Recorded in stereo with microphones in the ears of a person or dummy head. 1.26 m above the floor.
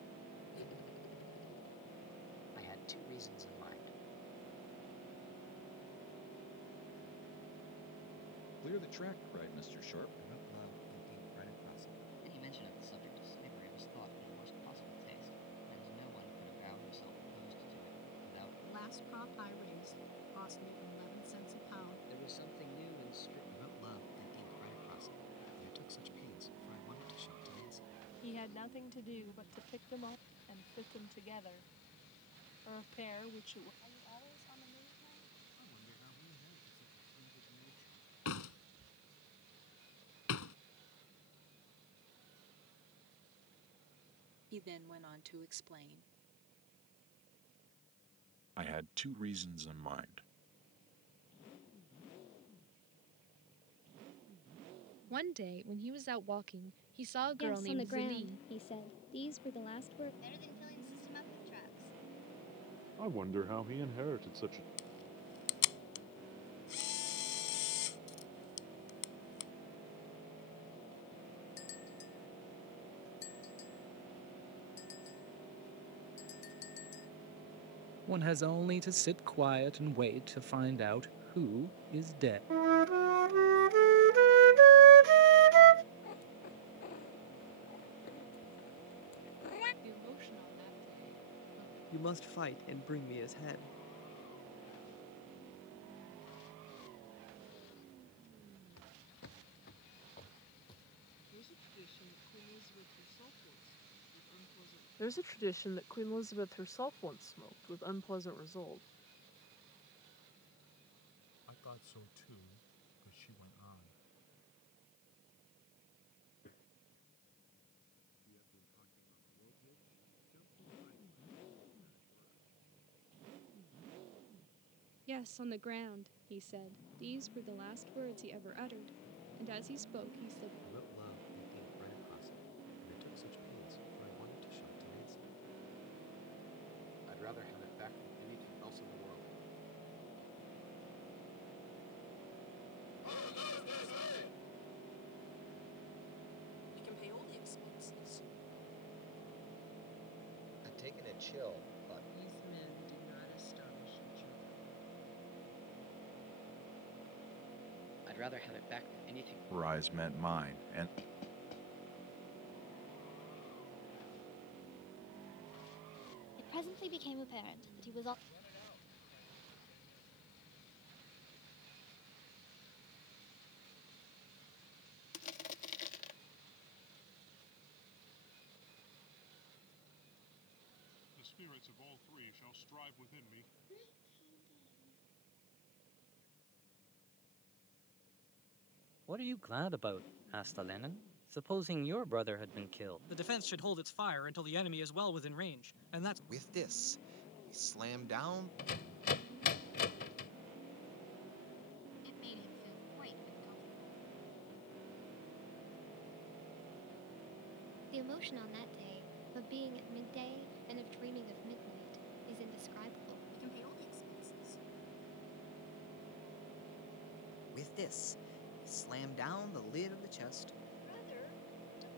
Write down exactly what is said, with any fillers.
I had two reasons in mind. Clear the track, right, Mister Sharp? I wrote low and deep right across it. Any mention of the subject of slavery was thought in the worst possible taste, and no one could have vowed himself opposed to it without... Last crop I raised cost me eleven cents a pound. There was something new and strict. I wrote low and deep right across it, and I took such pains, for I wanted to show it to Nancy. He had nothing to do but to pick them up and fit them together. Or a pair which it was... Are you always on the move now? I wonder how we inherited such a primitive nature. He then went on to explain. I had two reasons in mind. One day, when he was out walking, he saw a girl yes, named on the ground, Zélie. He said, these were the last words. Better than filling the system up with trucks. I wonder how he inherited such a... One has only to sit quiet and wait to find out who is dead. You must fight and bring me his head. There's a tradition that Queen Elizabeth herself once smoked with unpleasant result. I thought so too, but she went on. Yes, on the ground, he said. These were the last words he ever uttered. And as he spoke, he said, I wrote low and deep right across it, and I took such pains, for I wanted to show it to Nancy. I'd rather have it back than anything else in the world. We can pay all the expenses. I'd taken a chill, but these men do not astonish you. I'd rather have it back than anything. Rise meant mine, and... It presently became apparent that he was all... The spirits of all three shall strive within me. What are you glad about? Asked Olenin. Supposing your brother had been killed. The defense should hold its fire until the enemy is well within range, and that's... With this, we slam down... It made him feel quite uncomfortable. The emotion on that day, of being at midday and of dreaming of midnight, is indescribable. We can pay all the expenses. With this, we slam down the lid of the chest. Brother, don't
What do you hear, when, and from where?
0.5 s cutlery clinking: 75° left (ahead or behind)
2.5 s a man speaking: 20° left (ahead or behind)
8.6 s a man speaking: 65° left (ahead or behind)
10.2 s a man speaking: 60° left (ahead or behind)
12.2 s a man speaking: 35° left (ahead or behind)
18.6 s a woman speaking: 85° left
22.1 s a man speaking: 45° left (ahead or behind)
23.5 s a man speaking: 70° left (ahead or behind)
28.2 s a woman speaking: 35° left (ahead or behind)
33.8 s a woman speaking: 30° left (ahead or behind)
35.6 s a man speaking: 45° left (ahead or behind)
38.2 s a door slam: 75° left (ahead or behind)
44.5 s a woman speaking: 55° right (ahead or behind)
48.6 s a man speaking: 35° right (ahead or behind)
55.1 s a woman speaking: 45° right (ahead or behind)
57.4 s a woman speaking: 25° left (ahead or behind)
60.2 s a woman speaking: 45° left (ahead or behind)
63.0 s a man speaking: 20° right (ahead or behind)
64.8 s a camera shutter: 65° left (ahead or behind)
71.6 s a bell: 60° left (ahead or behind)
78.1 s a man speaking: 50° right (ahead or behind)
82.5 s a flute: 55° right (ahead or behind)
86.0 s a cat meowing: 35° left (ahead or behind)
89.8 s a woman speaking: 75° right (ahead or behind)
91.9 s a man speaking: 55° left (ahead or behind)
98.8 s footsteps: 70° left (ahead or behind); by 100.8 s 20° left (ahead or behind)
101.3 s a woman speaking: 30° left (ahead or behind)
105.0 s a woman speaking: 15° left (ahead or behind)
111.5 s a man speaking: 75° left (ahead or behind)
116.4 s a gunshot: 40° left (ahead or behind)
118.2 s a man speaking: 50° left (ahead or behind)
125.1 s a woman speaking: 30° right (ahead or behind)
130.6 s a man speaking: 85° left
137.1 s a man speaking: 20° right (ahead or behind)
143.0 s a shout: 85° left
146.7 s a woman speaking: 90° left
150.6 s a man speaking: 15° right (ahead or behind)
152.1 s a woman speaking: 80° left
158.1 s a man speaking: 5° right (ahead or behind)
159.5 s a man speaking: 10° right (ahead or behind)
161.0 s knocking: 40° left (ahead or behind)
166.4 s a woman speaking: 25° left (ahead or behind)
168.2 s a man speaking: 55° left (ahead or behind)
175.1 s crushing: 40° left (ahead or behind)
181.2 s a man speaking: 30° left (ahead or behind)
183.7 s a child speaking: 30° left (ahead or behind)
189.1 s a man speaking: 10° right (ahead or behind)
193.1 s a man speaking: 75° left (ahead or behind)
196.3 s a man speaking: 80° right
198.6 s a rattle: 50° left (ahead or behind)
202.0 s a woman speaking: 70° left (ahead or behind)
207.9 s a woman speaking: 65° right (ahead or behind)
213.3 s a woman speaking: 55° left (ahead or behind)
217.5 s a man speaking: 60° left (ahead or behind)
220.8 s a woman speaking: 45° left (ahead or behind)